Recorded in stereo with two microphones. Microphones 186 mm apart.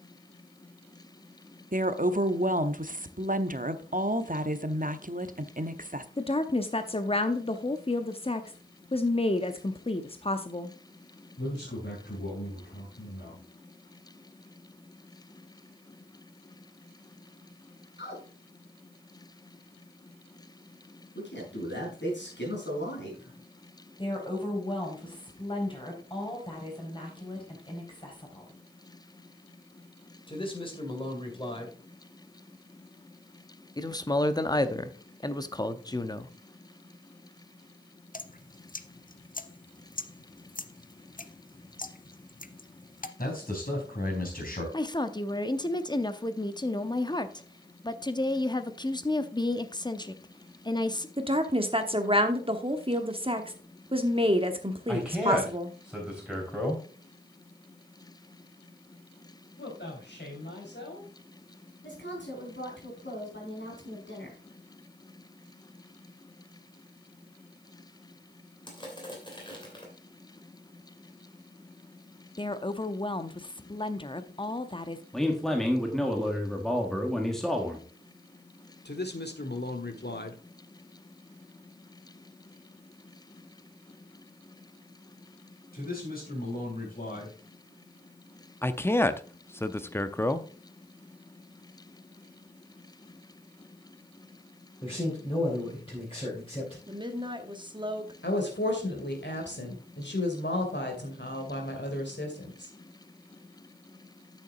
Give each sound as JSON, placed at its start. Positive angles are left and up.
{"t": 1.7, "sound": "a woman speaking", "side_deg": -45, "distance_m": 0.7}
{"t": 6.2, "sound": "a woman speaking", "side_deg": 30, "distance_m": 0.6}
{"t": 11.4, "sound": "a man speaking", "side_deg": 70, "distance_m": 3.5}
{"t": 18.0, "sound": "a woman speaking", "side_deg": 75, "distance_m": 6.0}
{"t": 21.1, "sound": "a man speaking", "side_deg": 75, "distance_m": 5.0}
{"t": 24.0, "sound": "a woman speaking", "side_deg": 25, "distance_m": 4.0}
{"t": 30.3, "sound": "a man speaking", "side_deg": 30, "distance_m": 2.0}
{"t": 33.8, "sound": "a man speaking", "side_deg": 20, "distance_m": 0.6}
{"t": 38.1, "sound": "dripping", "side_deg": 45, "distance_m": 0.7}
{"t": 43.2, "sound": "a man speaking", "side_deg": 50, "distance_m": 3.5}
{"t": 44.7, "sound": "a woman speaking", "side_deg": 25, "distance_m": 0.6}
{"t": 51.2, "sound": "a woman speaking", "side_deg": -30, "distance_m": 1.1}
{"t": 54.9, "sound": "a man speaking", "side_deg": 0, "distance_m": 3.5}
{"t": 59.6, "sound": "a man speaking", "side_deg": 75, "distance_m": 4.5}
{"t": 61.8, "sound": "a woman speaking", "side_deg": 80, "distance_m": 4.5}
{"t": 68.7, "sound": "crushing", "side_deg": 25, "distance_m": 2.5}
{"t": 72.4, "sound": "a woman speaking", "side_deg": 25, "distance_m": 0.6}
{"t": 75.1, "sound": "a man speaking", "side_deg": 5, "distance_m": 1.3}
{"t": 78.8, "sound": "a man speaking", "side_deg": 65, "distance_m": 1.3}
{"t": 85.7, "sound": "a man speaking", "side_deg": 50, "distance_m": 4.0}
{"t": 88.6, "sound": "a man speaking", "side_deg": 15, "distance_m": 0.5}
{"t": 94.8, "sound": "a man speaking", "side_deg": 30, "distance_m": 3.0}
{"t": 96.9, "sound": "a woman speaking", "side_deg": -25, "distance_m": 1.1}
{"t": 98.2, "sound": "a woman speaking", "side_deg": 75, "distance_m": 2.5}